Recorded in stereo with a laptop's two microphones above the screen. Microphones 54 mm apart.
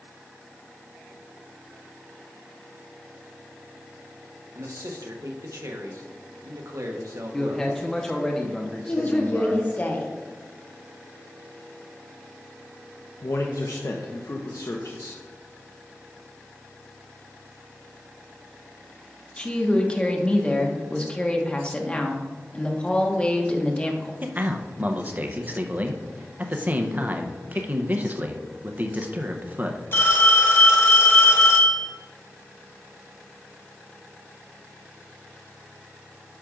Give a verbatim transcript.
The sister ate the cherries and declared herself. You have had too much already, Bunker. He was reviewing his stay. Mornings are spent in fruitless searches. She who had carried me there was carried past it now, and the pall waved in the damp cold. Ow, mumbled Stacy sleepily, at the same time kicking viciously with the disturbed foot.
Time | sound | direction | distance
4.5 | a man speaking | 80° right | 1.1 m
7.3 | a man speaking | 10° left (ahead or behind) | 0.8 m
8.9 | a woman speaking | 35° left (ahead or behind) | 0.9 m
13.2 | a man speaking | 85° left | 0.6 m
19.4 | a woman speaking | 20° left (ahead or behind) | 1.3 m
24.2 | a man speaking | 35° right (ahead or behind) | 0.6 m
29.9 | a phone ringing | 50° left (ahead or behind) | 1.2 m